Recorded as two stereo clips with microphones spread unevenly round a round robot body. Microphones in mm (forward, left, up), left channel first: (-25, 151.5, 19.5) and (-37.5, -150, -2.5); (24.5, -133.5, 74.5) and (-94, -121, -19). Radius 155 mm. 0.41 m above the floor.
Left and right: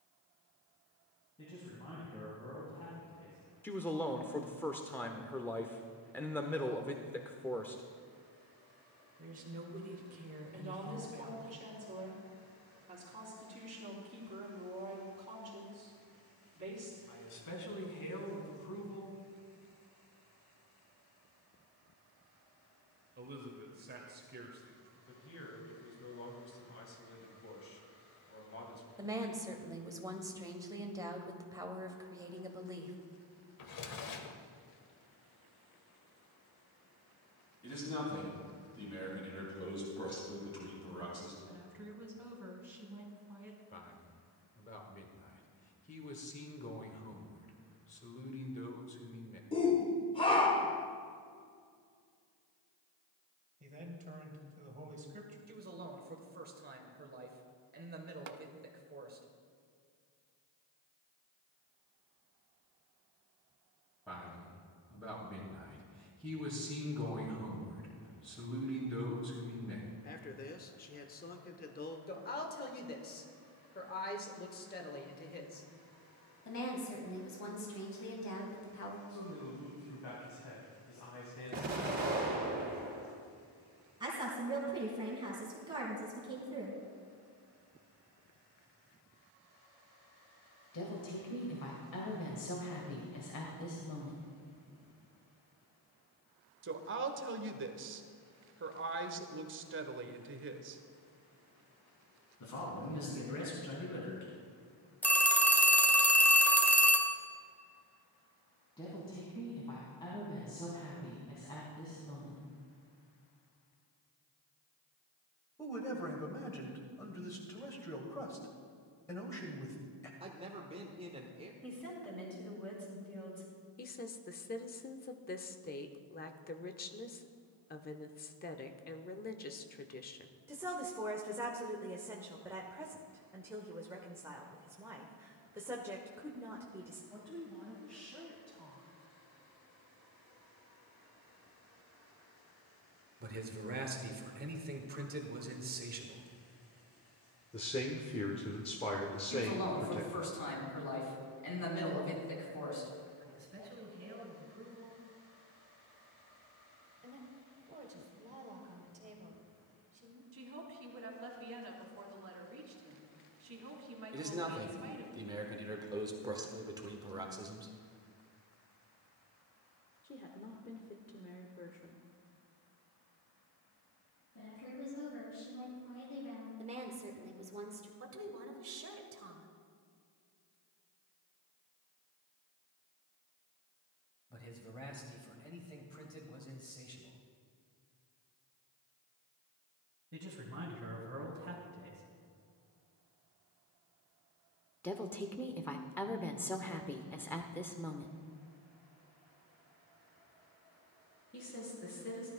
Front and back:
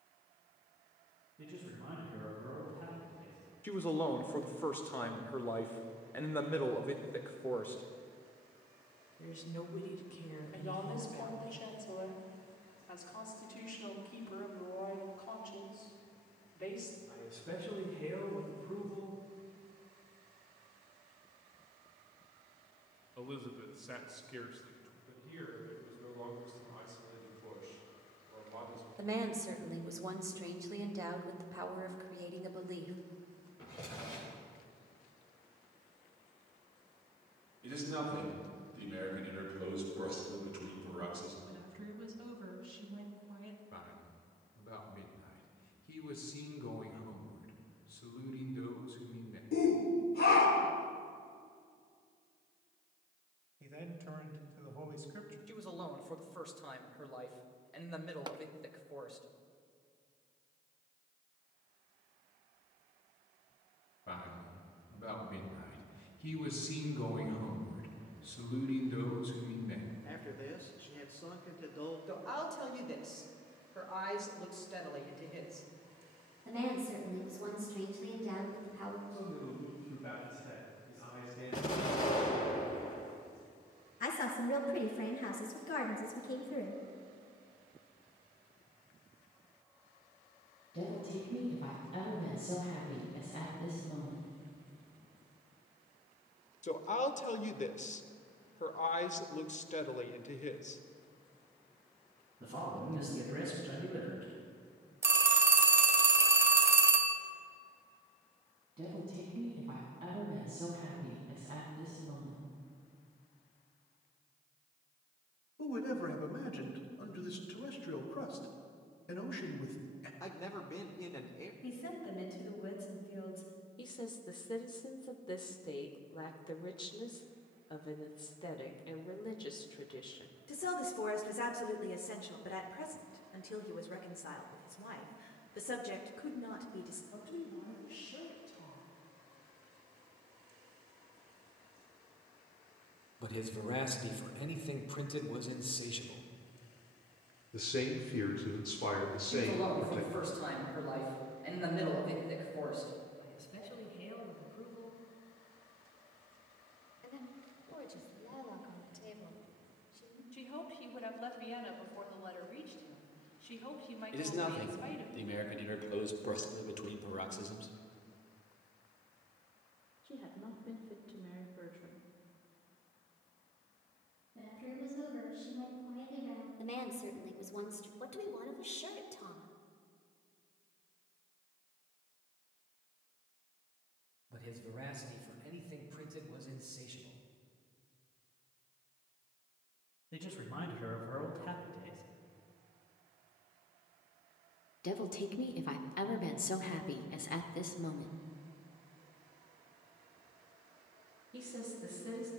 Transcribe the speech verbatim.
It just reminded her of her own happy place. She was alone for the first time in her life, and in the middle of a thick forest. There's nobody to care. And on this point, the Chancellor, as constitutional keeper of the royal conscience, based, I especially hail with approval Elizabeth sat scarcely, but here it was no longer some isolated bush or a modest. The man certainly was one strangely endowed with the power of creating a belief. It is nothing, the American interposed brusquely between paroxysms. But after it was over, she went quiet. Fine. About midnight, he was seen going homeward, saluting those whom he met. Ooh! Ha! He then turned to the Holy Scripture. She was alone for the first time in her life, and in the middle of a thick forest. Finally, about midnight, he was seen going homeward, saluting those whom he met. After this, she had sunk into dull... Though I'll tell you this, her eyes looked steadily into his. The man certainly was one strangely endowed with the power of... Slowly, he threw back his head, his eyes dancing. I saw some real pretty frame houses with gardens as we came through. Devil take me if I've ever been so happy as at this moment. So I'll tell you this. Her eyes looked steadily into his. The following is the address which I delivered. Devil take me if I've ever been so happy as at this moment. Who would ever have imagined, under this terrestrial crust, an ocean with... I've never been in an air... He sent them into the woods and fields. He says the citizens of this state lack the richness of an aesthetic and religious tradition. To sell this forest was absolutely essential, but at present, until he was reconciled with his wife, the subject could not be discussed. What do we want to show it, Tom? But his veracity for anything printed was insatiable. The same fears have inspired the same. She was alone for the first time in her life, and in the middle of a thick forest. I especially hail with approval. And then gorgeous lilac on the table. She, she hoped he would have left Vienna before the letter reached him. She hoped he might. It is nothing. The American interposed brusquely between paroxysms. She had not been fit to marry Bertram. But after it was over, she went quietly down. The man certainly was one st- What do we want of a shirt, Tom? But his veracity for anything printed was insatiable. They just reminded her of her old happy days. Devil take me if I've ever been so happy as at this moment. He says the citizen...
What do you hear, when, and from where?
1.4 s a man speaking: 160° left, 3.5 m
3.6 s a man speaking: 170° left, 0.8 m
9.2 s a woman speaking: 55° right, 1.6 m
10.5 s a woman speaking: 25° right, 4 m
17.1 s a man speaking: 95° left, 4.5 m
23.2 s a man speaking: 135° right, 1.6 m
25.1 s a man speaking: 130° left, 3 m
29.0 s a woman speaking: 170° right, 1.7 m
33.6 s a drawer: 85° left, 1.2 m
37.6 s a man speaking: 160° left, 4 m
41.5 s a woman speaking: 175° right, 3.5 m
43.7 s a man speaking: 25° left, 1.7 m
49.5 s a shout: 15° left, 1.0 m
53.6 s a man speaking: 155° right, 2.5 m
55.5 s a man speaking: 135° right, 2 m
58.3 s tapping: 130° right, 0.7 m
64.1 s a man speaking: straight ahead, 3.5 m
70.0 s a man speaking: 130° left, 1.0 m
72.1 s a woman speaking: 135° left, 1.7 m
76.5 s a woman speaking: 120° left, 3 m
79.1 s a man speaking: 90° left, 3.5 m
81.5 s an explosion: 30° right, 3.5 m
84.0 s a woman speaking: 15° right, 3.5 m
90.7 s a woman speaking: 75° left, 2 m
96.6 s a woman speaking: 60° right, 1.1 m
102.4 s a man speaking: 110° left, 4 m
105.0 s a phone ringing: 175° left, 1.2 m
108.8 s a woman speaking: 160° left, 3 m
115.6 s a man speaking: 5° left, 2 m
120.2 s a man speaking: 130° right, 1.2 m
121.6 s a woman speaking: straight ahead, 4 m
123.8 s a woman speaking: 100° left, 0.9 m
130.5 s a woman speaking: 15° right, 1.0 m
137.1 s a woman speaking: straight ahead, 2.5 m
143.2 s a man speaking: 90° right, 1.5 m
147.5 s a man speaking: 25° left, 1.1 m
149.3 s a man speaking: 100° left, 5 m
153.2 s a man speaking: 35° right, 4.5 m
157.0 s a woman speaking: 30° right, 2 m
160.3 s a woman speaking: 45° right, 2.5 m
164.1 s a man speaking: 45° right, 1.3 m
170.0 s a woman speaking: 140° left, 1.1 m
174.3 s a woman speaking: 75° left, 5.5 m
176.6 s a woman speaking: 70° right, 1.4 m
178.0 s a woman speaking: 60° right, 1.7 m
184.3 s a man speaking: 165° left, 1.7 m
190.1 s a man speaking: 40° right, 2 m
194.8 s a woman speaking: 5° left, 0.9 m
201.3 s a woman speaking: 145° left, 5.5 m